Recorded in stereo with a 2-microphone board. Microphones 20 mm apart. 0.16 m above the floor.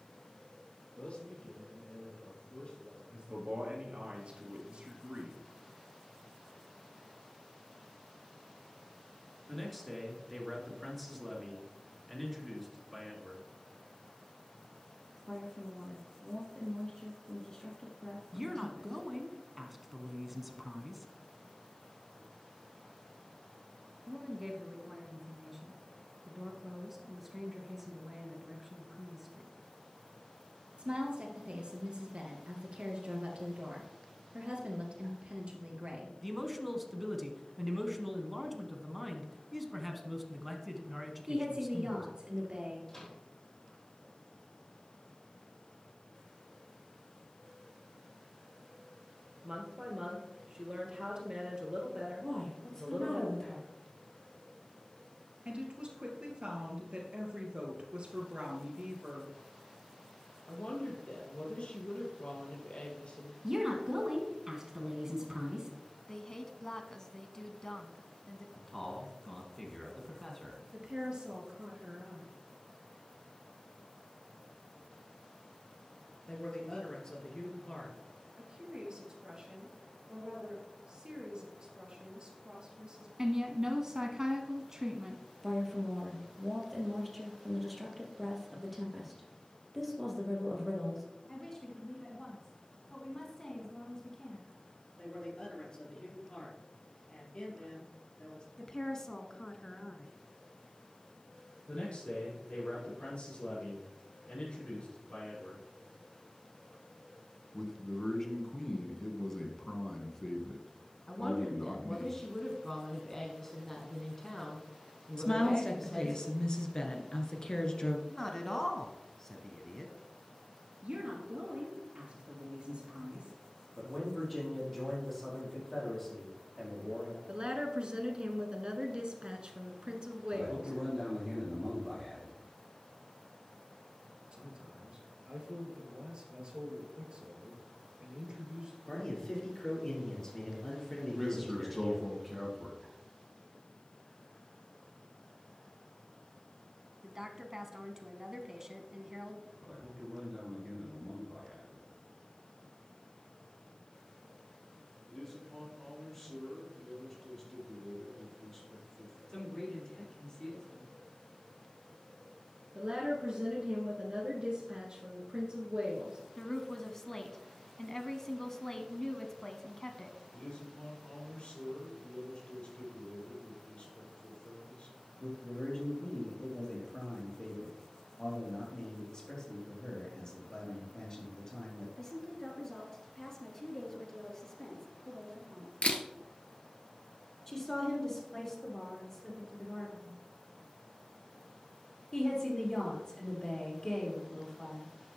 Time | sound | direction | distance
1.0 | a man speaking | 70° left (ahead or behind) | 5 m
3.1 | a man speaking | 65° right (ahead or behind) | 3.5 m
9.5 | a man speaking | 5° left (ahead or behind) | 3 m
15.3 | a woman speaking | 35° left (ahead or behind) | 1.5 m
18.3 | a woman speaking | 5° right (ahead or behind) | 1.4 m
24.1 | a woman speaking | 10° right (ahead or behind) | 3 m
30.8 | a woman speaking | 65° right (ahead or behind) | 3 m
36.2 | a man speaking | centre (ahead or behind) | 1.4 m
41.3 | a woman speaking | 50° right (ahead or behind) | 4 m
42.9 | a microwave | 25° left (ahead or behind) | 5.5 m
49.4 | a woman speaking | 40° right (ahead or behind) | 3 m
52.2 | a woman speaking | 20° left (ahead or behind) | 3.5 m
55.5 | a woman speaking | 65° right (ahead or behind) | 3 m
60.5 | a woman speaking | 70° left (ahead or behind) | 3.5 m
63.4 | a woman speaking | 25° right (ahead or behind) | 1.8 m
66.1 | a woman speaking | 30° left (ahead or behind) | 1.1 m
68.5 | a man speaking | 15° left (ahead or behind) | 1.8 m
70.7 | a woman speaking | 45° right (ahead or behind) | 3 m
76.3 | a man speaking | 35° left (ahead or behind) | 3 m
78.4 | a woman speaking | 40° right (ahead or behind) | 3.5 m
83.2 | a woman speaking | 25° right (ahead or behind) | 1.1 m
85.4 | a woman speaking | centre (ahead or behind) | 3.5 m
91.3 | a woman speaking | 25° left (ahead or behind) | 1.8 m
95.0 | a man speaking | 45° left (ahead or behind) | 4.5 m
98.6 | a woman speaking | 25° left (ahead or behind) | 1.4 m
101.7 | a man speaking | 65° left (ahead or behind) | 6 m
107.5 | a man speaking | 20° left (ahead or behind) | 1.6 m
111.1 | a woman speaking | 20° left (ahead or behind) | 1.4 m
115.2 | a woman speaking | 40° left (ahead or behind) | 1.9 m
118.1 | a man speaking | 20° left (ahead or behind) | 1.0 m
120.8 | a woman speaking | 65° right (ahead or behind) | 3.5 m
123.8 | a man speaking | 5° left (ahead or behind) | 5 m
127.3 | a woman speaking | 50° right (ahead or behind) | 1.6 m
130.3 | a man speaking | 15° right (ahead or behind) | 5 m
134.3 | a man speaking | 50° right (ahead or behind) | 3 m
138.9 | a man speaking | 30° left (ahead or behind) | 4 m
141.1 | a man speaking | centre (ahead or behind) | 1.8 m
147.0 | a woman speaking | 25° right (ahead or behind) | 1.0 m
149.6 | a man speaking | 5° left (ahead or behind) | 2.5 m
155.1 | a man speaking | 15° left (ahead or behind) | 5 m
159.3 | a man speaking | 35° left (ahead or behind) | 4.5 m
162.8 | a woman speaking | 50° right (ahead or behind) | 1.9 m
166.4 | a woman speaking | 25° left (ahead or behind) | 1.1 m
170.3 | a man speaking | 60° left (ahead or behind) | 5.5 m
175.2 | a man speaking | 35° left (ahead or behind) | 4 m
182.0 | a woman speaking | 25° left (ahead or behind) | 3.5 m
185.8 | a camera shutter | 70° left (ahead or behind) | 1.4 m
187.5 | a woman speaking | 20° left (ahead or behind) | 4.5 m
192.1 | a woman speaking | 35° left (ahead or behind) | 5 m